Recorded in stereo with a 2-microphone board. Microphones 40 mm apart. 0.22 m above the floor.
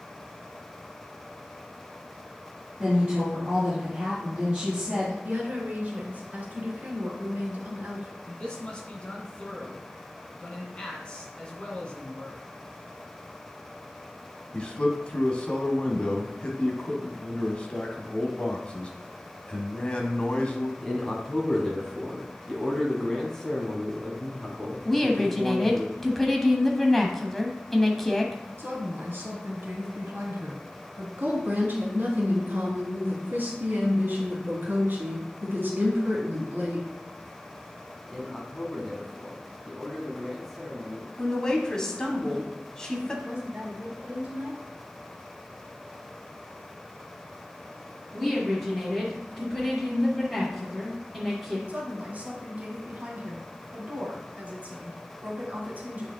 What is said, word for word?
Then he told her all that had happened, and she said, "The other arrangements as to the funeral remained unaltered. This must be done thoroughly, but in acts as well as in word." He slipped through a cellar window, hid the equipment under a stack of old boxes, and ran noisily. In October, therefore, he ordered the grand ceremony of Huckle. We originated to put it in the vernacular, in a kick. Suddenly, something came behind him. Gold Branch had nothing in common with the frisky ambition of Bokochi, with its impertinent lady. In October, therefore, he ordered the grand ceremony. When the waitress stumbled, she felt. Wasn't that a good thing tonight? We originated to put it in the vernacular, in a kid. Suddenly, something came behind her. A door, as it seemed, broken off its hinges.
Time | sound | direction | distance
2.8 | a woman speaking | 20° right (ahead or behind) | 3 m
5.2 | a woman speaking | 40° right (ahead or behind) | 2.5 m
8.3 | a man speaking | 25° left (ahead or behind) | 2.5 m
14.5 | a man speaking | 25° left (ahead or behind) | 1.1 m
20.8 | a man speaking | 15° left (ahead or behind) | 1.3 m
24.9 | a woman speaking | 5° left (ahead or behind) | 1.0 m
28.6 | a woman speaking | 65° right (ahead or behind) | 2.5 m
31.2 | a woman speaking | 50° right (ahead or behind) | 2 m
38.0 | a man speaking | 5° left (ahead or behind) | 2 m
41.2 | a woman speaking | 15° left (ahead or behind) | 1.3 m
43.2 | a woman speaking | 30° right (ahead or behind) | 2.5 m
48.1 | a woman speaking | centre (ahead or behind) | 1.7 m
51.7 | a woman speaking | 40° right (ahead or behind) | 1.9 m